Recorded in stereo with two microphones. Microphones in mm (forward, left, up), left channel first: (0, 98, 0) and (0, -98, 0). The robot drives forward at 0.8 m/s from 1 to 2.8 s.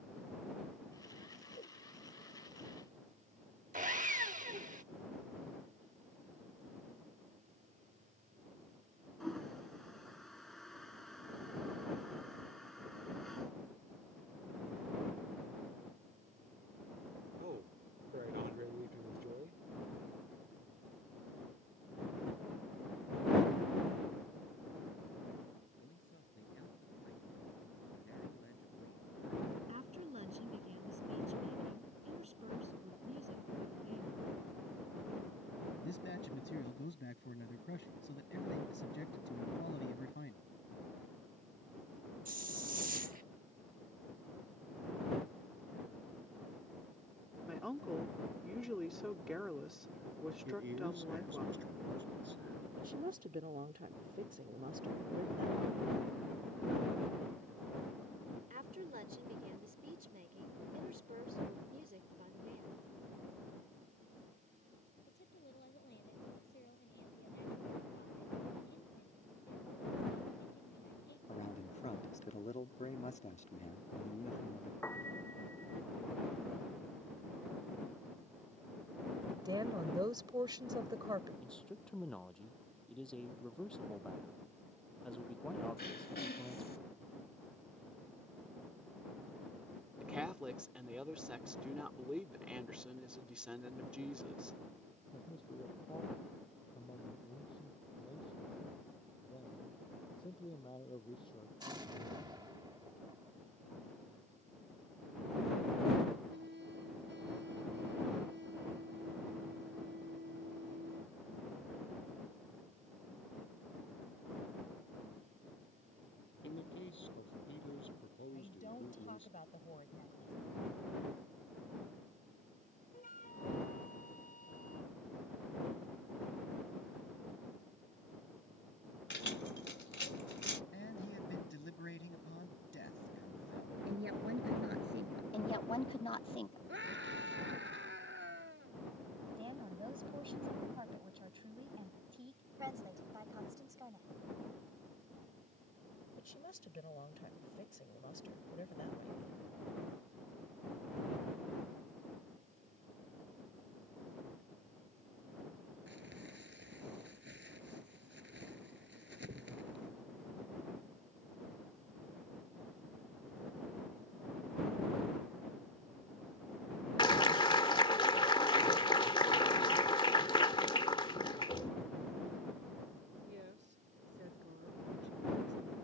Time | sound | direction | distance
1.5 | a whoosh | 45° left (ahead or behind) | ?
3.7 | sawing | 40° right (ahead or behind) | ?
9.2 | a toilet flushing | centre (ahead or behind) | ?
17.4 | a man speaking | 50° right (ahead or behind) | ?
25.8 | a man speaking | 85° left | ?
29.7 | a woman speaking | 35° right (ahead or behind) | ?
35.8 | a man speaking | 70° left (ahead or behind) | ?
42.2 | a hiss | 45° right (ahead or behind) | ?
47.5 | a woman speaking | centre (ahead or behind) | ?
50.5 | a man speaking | 70° right (ahead or behind) | ?
52.8 | a woman speaking | 45° right (ahead or behind) | ?
58.5 | a woman speaking | 45° right (ahead or behind) | ?
65.1 | a woman speaking | 60° left (ahead or behind) | ?
71.3 | a man speaking | 35° left (ahead or behind) | ?
74.8 | a piano | 10° left (ahead or behind) | ?
79.5 | a woman speaking | 20° right (ahead or behind) | ?
81.4 | a man speaking | 5° left (ahead or behind) | ?
85.8 | throat clearing | 50° left (ahead or behind) | ?
90.0 | a woman speaking | 5° right (ahead or behind) | ?
95.1 | a man speaking | 25° left (ahead or behind) | ?
101.6 | an explosion | 20° right (ahead or behind) | ?
106.3 | a trumpet | 65° right (ahead or behind) | ?
116.4 | a man speaking | 75° left (ahead or behind) | ?
118.3 | a woman speaking | 45° left (ahead or behind) | ?
122.9 | a flute | 45° left (ahead or behind) | ?
129.1 | keys jangling | 70° left (ahead or behind) | ?
130.7 | a man speaking | 80° left | ?
133.9 | a woman speaking | 60° right (ahead or behind) | ?
135.3 | a woman speaking | 25° left (ahead or behind) | ?
136.7 | a scream | 70° right (ahead or behind) | ?
139.4 | a woman speaking | 25° right (ahead or behind) | ?
142.6 | a woman speaking | 15° right (ahead or behind) | ?
146.2 | a woman speaking | 45° left (ahead or behind) | ?
155.9 | crumpling | 65° right (ahead or behind) | ?
167.0 | a clap | 25° left (ahead or behind) | ?
173.3 | a woman speaking | 65° right (ahead or behind) | ?